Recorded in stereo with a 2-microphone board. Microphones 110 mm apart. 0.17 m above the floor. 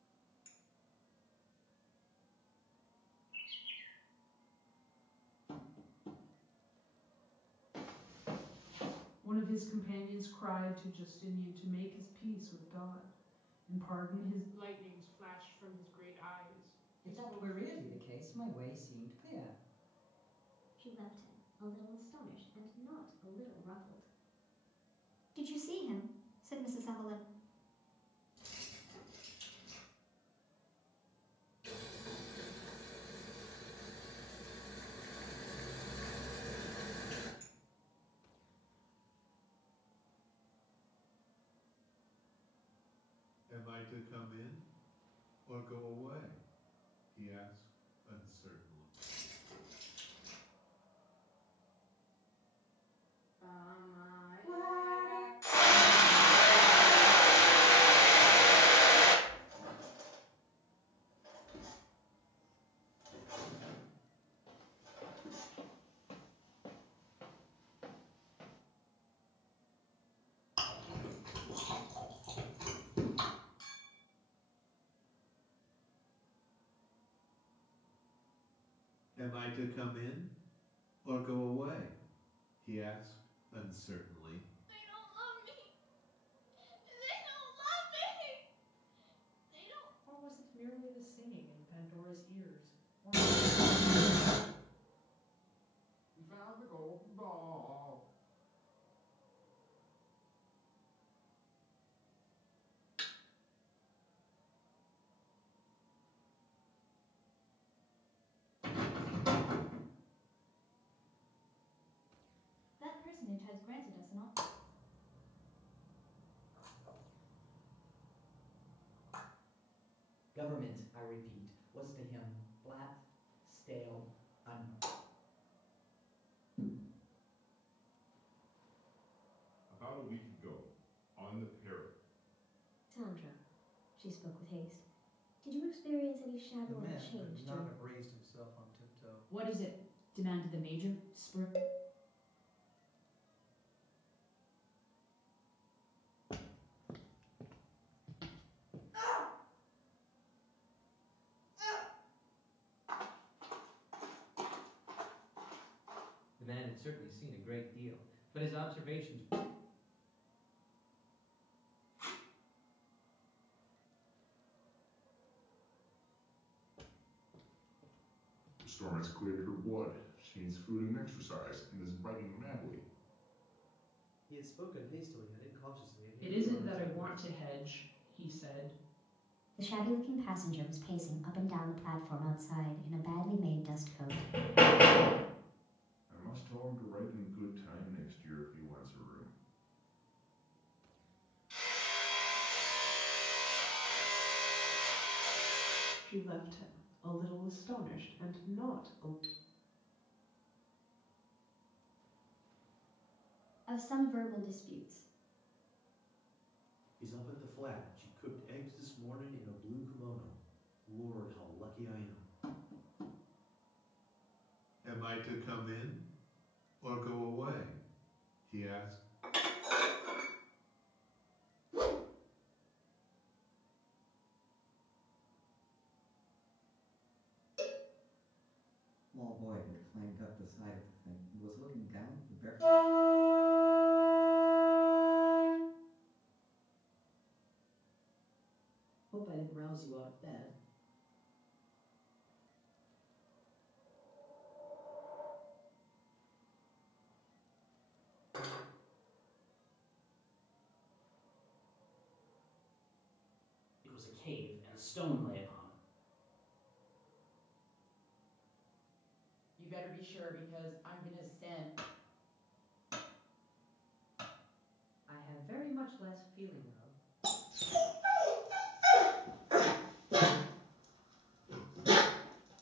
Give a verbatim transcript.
One of his companions cried to Justinian to make his peace with God and pardon his lightnings flashed from his great eyes. If that were really the case, my way seemed clear. She left him, a little astonished and not a little ruffled. Did you see him? Said Missus Evelyn. Am I to come in or go away? He asked uncertainly. Am I to come in or go away? He asked uncertainly. They don't love me. They don't love me. They don't. Or was it merely the singing in Pandora's ears? Or we found the golden ball. That personage has granted us an offer. Government, I repeat, was to him flat, stale, un... About a week ago, on the Parrot. Tandra, she spoke with haste. Did you experience any shadow of a change? The man could not during... have raised himself on tiptoe. What is it? Demanded the Major. Spur... The man had certainly seen a great deal, but his observations... The storm has cleared her blood. She needs food and exercise, and is biting madly. He had spoken hastily and incautiously. And it isn't that I want to hedge, he said. The shabby-looking passenger was pacing up and down the platform outside in a badly made dust coat. I must tell him to write in good time next year if he wants a room. She left him, a little astonished and not a... Of some verbal disputes. He's up at the flat. She cooked eggs this morning in a blue kimono. Lord, how lucky I am. Am I to come in or go away? He asked. Small boy had climbed up the side of the thing and was looking down at the bear. Hope I didn't rouse you out of bed. It was a cave, and a stone lay upon it. You better be sure, because I'm gonna send... I have very much less feeling of...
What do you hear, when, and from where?
0.5 s a clink: 50° left (ahead or behind), 1.0 m
3.3 s a bird: 20° left (ahead or behind), 1.7 m
5.5 s tapping: 60° left (ahead or behind), 0.7 m
7.7 s footsteps: 5° right (ahead or behind), 1.5 m; by 9.0 s 70° right (ahead or behind), 1.4 m
9.2 s a woman speaking: 15° left (ahead or behind), 1.5 m
14.5 s a woman speaking: 5° right (ahead or behind), 1.2 m
17.0 s a man speaking: 30° right (ahead or behind), 1.1 m
20.8 s a woman speaking: 10° right (ahead or behind), 1.5 m
25.4 s a woman speaking: 5° right (ahead or behind), 1.0 m
28.4 s keys jangling: 60° right (ahead or behind), 2.0 m
31.6 s boiling: 5° left (ahead or behind), 2 m
37.4 s a clink: 55° right (ahead or behind), 1.9 m
43.5 s a man speaking: 25° right (ahead or behind), 1.5 m
48.9 s keys jangling: 50° right (ahead or behind), 2 m
53.4 s singing: 30° left (ahead or behind), 1.0 m
55.4 s a scream: 30° left (ahead or behind), 1.2 m
59.2 s a squeak: 35° right (ahead or behind), 1.5 m
64.5 s footsteps: 55° left (ahead or behind), 1.1 m; by 68.6 s 5° right (ahead or behind), 1.3 m
70.6 s chewing: 50° right (ahead or behind), 2 m
73.6 s a clink: 40° left (ahead or behind), 1.3 m
79.2 s a man speaking: 15° left (ahead or behind), 1.9 m
84.7 s crying: 60° right (ahead or behind), 0.7 m
90.1 s a woman speaking: 25° left (ahead or behind), 1.6 m
93.1 s boiling: 25° left (ahead or behind), 1.4 m
96.2 s a man speaking: 10° left (ahead or behind), 1.1 m
103.0 s a thud: 15° left (ahead or behind), 0.9 m
108.6 s a rattle: 45° right (ahead or behind), 1.5 m
112.8 s a woman speaking: 20° left (ahead or behind), 1.3 m
114.4 s a splash: 30° right (ahead or behind), 0.8 m
120.3 s a man speaking: 5° left (ahead or behind), 2 m
124.8 s a splash: 40° right (ahead or behind), 2.0 m
126.6 s a thud: 15° left (ahead or behind), 2.0 m
129.7 s a man speaking: 25° right (ahead or behind), 1.5 m
132.9 s a woman speaking: 5° left (ahead or behind), 1.0 m
136.7 s a man speaking: 10° right (ahead or behind), 1.1 m
139.3 s a woman speaking: 15° left (ahead or behind), 1.0 m
141.6 s a cowbell: 65° left (ahead or behind), 0.5 m
146.3 s footsteps: 45° left (ahead or behind), 0.7 m; by 148.8 s 50° right (ahead or behind), 1.4 m
148.9 s a shout: 40° right (ahead or behind), 1.5 m
152.9 s footsteps: 40° right (ahead or behind), 0.9 m; by 156.1 s 30° right (ahead or behind), 1.3 m
156.4 s a man speaking: 15° right (ahead or behind), 1.5 m
159.3 s a snare drum: 10° left (ahead or behind), 1.2 m
162.0 s tape being pulled: 25° left (ahead or behind), 0.6 m
166.8 s footsteps: 60° right (ahead or behind), 1.8 m; by 169.2 s 50° right (ahead or behind), 1.0 m
168.6 s a man speaking: 5° right (ahead or behind), 1.8 m
174.3 s a man speaking: 35° left (ahead or behind), 1.2 m
176.2 s a woman speaking: 20° right (ahead or behind), 1.5 m
179.6 s a woman speaking: centre (ahead or behind), 1.0 m
184.1 s hammering: 15° left (ahead or behind), 0.8 m
186.1 s a man speaking: 20° right (ahead or behind), 1.7 m
191.5 s hammering: 5° left (ahead or behind), 0.8 m
196.0 s a woman speaking: 25° left (ahead or behind), 1.4 m
199.2 s a chime: 10° right (ahead or behind), 1.0 m
203.7 s a woman speaking: 10° left (ahead or behind), 1.2 m
207.0 s a man speaking: 5° right (ahead or behind), 2 m
212.4 s tapping: 40° left (ahead or behind), 0.6 m
214.8 s a man speaking: 30° right (ahead or behind), 1.4 m
219.2 s dishes clattering: 10° right (ahead or behind), 1.1 m
221.7 s a whoosh: 50° right (ahead or behind), 0.7 m
227.6 s a cowbell: 35° right (ahead or behind), 0.7 m
229.1 s a man speaking: 45° right (ahead or behind), 2.5 m
232.6 s a flute: 35° left (ahead or behind), 0.8 m
239.1 s a man speaking: 20° left (ahead or behind), 1.2 m
243.8 s a whoosh: 40° right (ahead or behind), 1.8 m
248.3 s cutlery clinking: 45° right (ahead or behind), 2 m
253.8 s a man speaking: 25° left (ahead or behind), 1.4 m
259.6 s a woman speaking: 5° left (ahead or behind), 1.5 m
261.8 s a clunk: 35° right (ahead or behind), 1.8 m
265.1 s a man speaking: 35° right (ahead or behind), 1.8 m
267.2 s a dog barking: 55° right (ahead or behind), 0.6 m